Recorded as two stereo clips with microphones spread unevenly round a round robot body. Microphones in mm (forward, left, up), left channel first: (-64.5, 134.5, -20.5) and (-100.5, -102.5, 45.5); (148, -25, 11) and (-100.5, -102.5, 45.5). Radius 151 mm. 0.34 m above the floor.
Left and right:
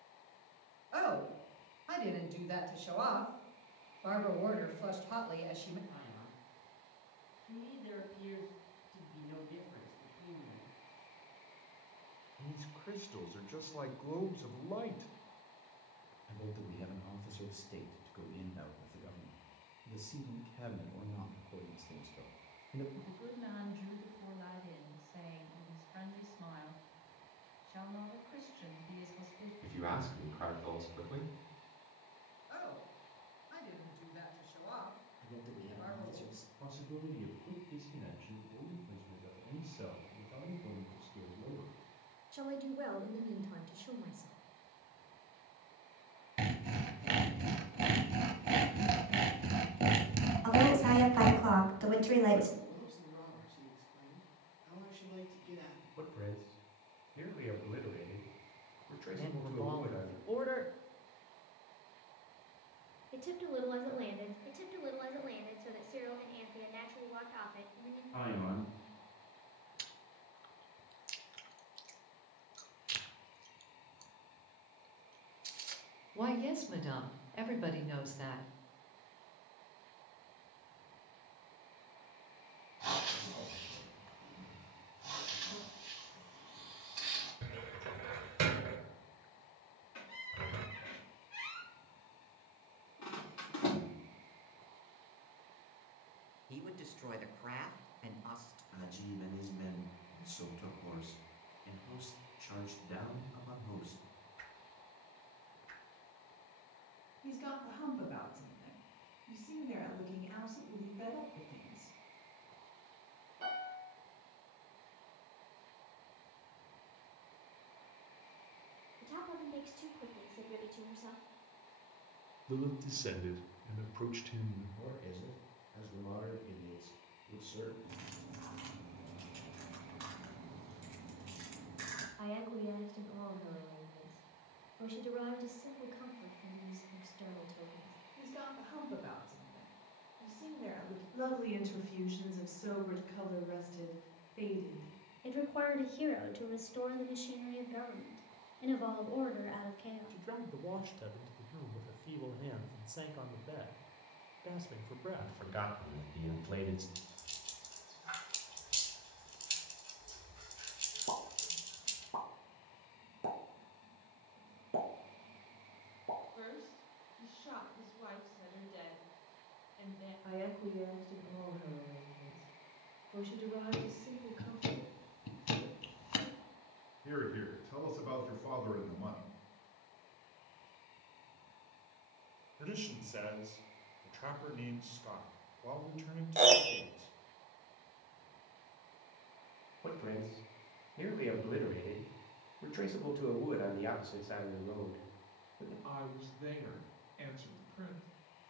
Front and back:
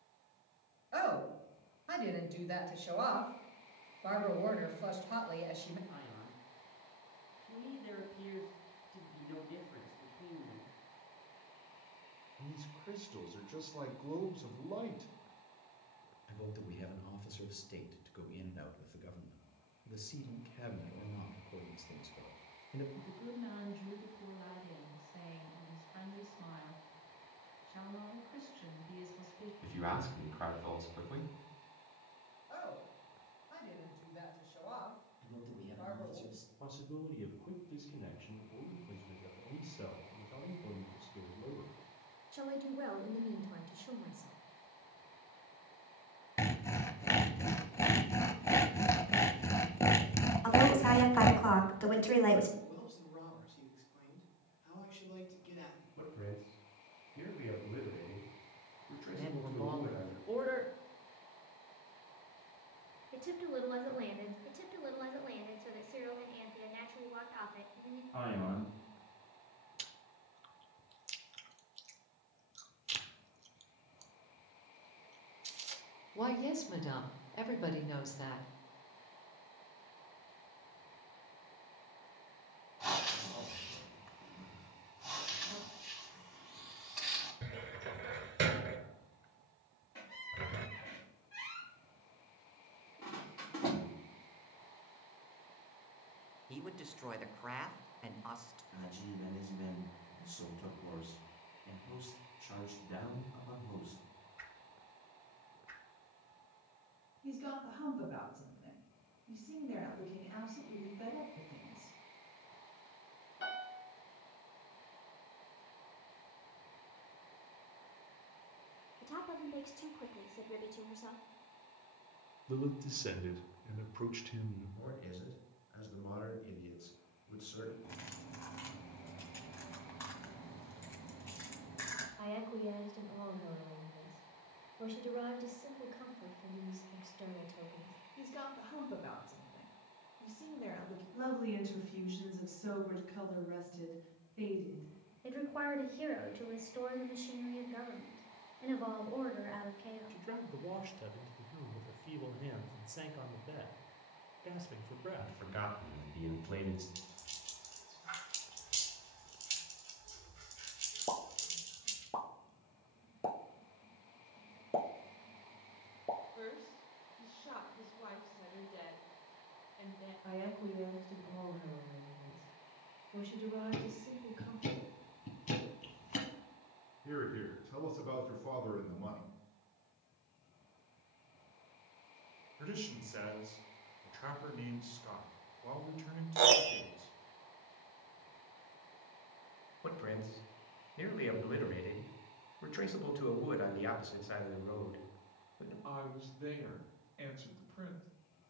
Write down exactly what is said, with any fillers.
Oh, I didn't do that to show off. Barbara Warner flushed hotly as she... Anna, to me there appears to be no difference between you. These crystals are just like globes of light. I vote that we have an officer of state to go in and out with the government. The seat in the cabinet or not, according as things go. And if... The good man drew the poor lad in, saying with his friendly smile, "Shall not a Christian be as hospitable?" If you ask me, cried Phyllis quickly. Oh, I didn't do that to show off. I vote that we have Barbara... an officer's possibility of quick disconnection or replacement of any cell without employment of skilled labor. Shall I do well in the meantime to show myself? Although it was high at five o'clock, the wintry light was... Wills and Roberts, he exclaimed. How long should you like to get at me? Footprints. Nearly obliterated. Were traceable to a wood under... Order! It tipped a little as it landed. It tipped a little as it landed, so that Cyril and Anthea naturally walked off it, and then... Ion. Why, yes, madame. Everybody knows that. He would destroy the craft and us. Ajib and his men also took horse, and host charged down upon host. He's got the hump about something. You seem there looking absolutely fed up with things. The top oven bakes too quickly, said Ribby to herself. Lilith descended and approached him. Nor is it, as the modern idiots would certainly... I acquiesced in all her arrangements, for she derived a simple comfort from these external tokens. He's got the hump about something. You seem there looking... Lovely interfusions of sobered, color-rusted, faded. It required a hero to restore the machinery of government and evolve order out of chaos. She dragged the washtub into the room with her feeble hands and sank on the bed, gasping for breath. I'd forgotten that the inflated... First, he shot his wife, said her dead, and then... I acquiesced in all her arrangements, for she derived a simple comfort. Here, here, tell us about your father and the money. Tradition says a trapper named Scott, while returning to the States... Footprints, nearly obliterated, were traceable to a wood on the opposite side of the road. I was there, answered the prince.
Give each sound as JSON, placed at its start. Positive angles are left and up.
{"t": 0.9, "sound": "a woman speaking", "azimuth_deg": -110, "distance_m": 2.0}
{"t": 5.9, "sound": "a man speaking", "azimuth_deg": 40, "distance_m": 2.0}
{"t": 12.4, "sound": "a man speaking", "azimuth_deg": 125, "distance_m": 0.9}
{"t": 16.3, "sound": "a man speaking", "azimuth_deg": 25, "distance_m": 1.0}
{"t": 22.9, "sound": "a woman speaking", "azimuth_deg": -150, "distance_m": 2.0}
{"t": 29.6, "sound": "a man speaking", "azimuth_deg": -80, "distance_m": 3.0}
{"t": 32.5, "sound": "a woman speaking", "azimuth_deg": 90, "distance_m": 1.8}
{"t": 35.2, "sound": "a man speaking", "azimuth_deg": 130, "distance_m": 3.0}
{"t": 36.6, "sound": "a man speaking", "azimuth_deg": -20, "distance_m": 1.7}
{"t": 42.3, "sound": "a woman speaking", "azimuth_deg": -140, "distance_m": 0.9}
{"t": 46.4, "sound": "sawing", "azimuth_deg": -65, "distance_m": 0.6}
{"t": 50.4, "sound": "a woman speaking", "azimuth_deg": -65, "distance_m": 2.5}
{"t": 52.6, "sound": "a man speaking", "azimuth_deg": -40, "distance_m": 2.5}
{"t": 56.0, "sound": "a man speaking", "azimuth_deg": 85, "distance_m": 3.5}
{"t": 59.1, "sound": "a man speaking", "azimuth_deg": 100, "distance_m": 1.0}
{"t": 63.1, "sound": "a woman speaking", "azimuth_deg": -165, "distance_m": 0.9}
{"t": 64.5, "sound": "a woman speaking", "azimuth_deg": -140, "distance_m": 1.3}
{"t": 68.1, "sound": "a man speaking", "azimuth_deg": 125, "distance_m": 4.0}
{"t": 69.8, "sound": "chewing", "azimuth_deg": -120, "distance_m": 0.8}
{"t": 76.2, "sound": "a woman speaking", "azimuth_deg": 20, "distance_m": 1.0}
{"t": 82.8, "sound": "breathing", "azimuth_deg": -70, "distance_m": 2.5}
{"t": 87.4, "sound": "a cupboard door", "azimuth_deg": -115, "distance_m": 0.8}
{"t": 90.0, "sound": "a squeak", "azimuth_deg": 95, "distance_m": 3.0}
{"t": 96.5, "sound": "a man speaking", "azimuth_deg": -60, "distance_m": 0.8}
{"t": 98.7, "sound": "a man speaking", "azimuth_deg": 95, "distance_m": 3.0}
{"t": 104.4, "sound": "a whoosh", "azimuth_deg": -80, "distance_m": 2.5}
{"t": 107.2, "sound": "a woman speaking", "azimuth_deg": 145, "distance_m": 3.0}
{"t": 113.4, "sound": "a piano", "azimuth_deg": -30, "distance_m": 1.4}
{"t": 119.0, "sound": "a woman speaking", "azimuth_deg": -20, "distance_m": 0.8}
{"t": 122.5, "sound": "a man speaking", "azimuth_deg": -145, "distance_m": 0.9}
{"t": 124.8, "sound": "a man speaking", "azimuth_deg": 25, "distance_m": 1.7}
{"t": 127.8, "sound": "cutlery clinking", "azimuth_deg": -60, "distance_m": 1.6}
{"t": 132.2, "sound": "a woman speaking", "azimuth_deg": -100, "distance_m": 1.8}
{"t": 138.2, "sound": "a woman speaking", "azimuth_deg": -10, "distance_m": 1.2}
{"t": 141.1, "sound": "a woman speaking", "azimuth_deg": 135, "distance_m": 3.5}
{"t": 145.2, "sound": "a woman speaking", "azimuth_deg": 110, "distance_m": 1.2}
{"t": 150.1, "sound": "a man speaking", "azimuth_deg": 180, "distance_m": 0.9}
{"t": 155.2, "sound": "a man speaking", "azimuth_deg": 180, "distance_m": 1.9}
{"t": 156.9, "sound": "a rattle", "azimuth_deg": 180, "distance_m": 1.8}
{"t": 161.1, "sound": "a pop", "azimuth_deg": -60, "distance_m": 1.3}
{"t": 166.3, "sound": "a woman speaking", "azimuth_deg": 65, "distance_m": 1.7}
{"t": 170.2, "sound": "a woman speaking", "azimuth_deg": -140, "distance_m": 1.7}
{"t": 173.7, "sound": "ticking", "azimuth_deg": 85, "distance_m": 0.8}
{"t": 177.0, "sound": "a man speaking", "azimuth_deg": 90, "distance_m": 3.5}
{"t": 182.6, "sound": "a man speaking", "azimuth_deg": -165, "distance_m": 1.4}
{"t": 186.4, "sound": "a piano", "azimuth_deg": -170, "distance_m": 0.8}
{"t": 189.8, "sound": "a man speaking", "azimuth_deg": 25, "distance_m": 1.3}
{"t": 195.8, "sound": "a woman speaking", "azimuth_deg": -115, "distance_m": 1.9}